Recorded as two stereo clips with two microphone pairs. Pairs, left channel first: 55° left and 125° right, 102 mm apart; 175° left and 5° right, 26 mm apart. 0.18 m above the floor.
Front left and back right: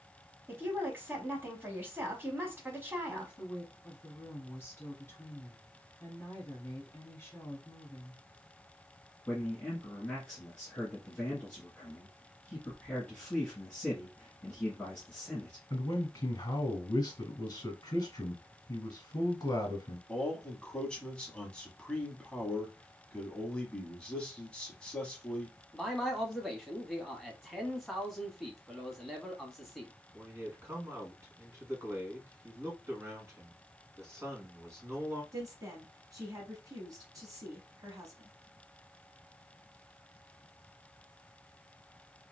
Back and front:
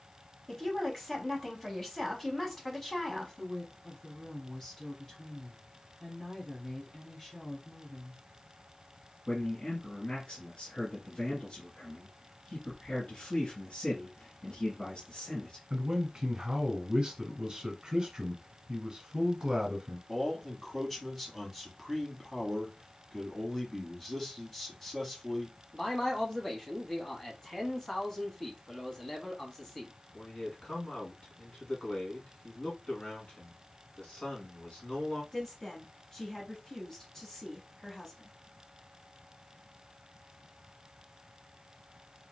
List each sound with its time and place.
0.5 s a woman speaking: 140° right, 1.0 m
3.1 s a woman speaking: 115° left, 1.5 m
9.3 s a man speaking: 135° left, 1.7 m
15.7 s a man speaking: 35° left, 1.3 m
20.1 s a man speaking: 120° left, 1.0 m
25.7 s a man speaking: 145° left, 1.0 m
30.1 s a man speaking: 170° right, 1.7 m
35.3 s a woman speaking: 130° right, 1.3 m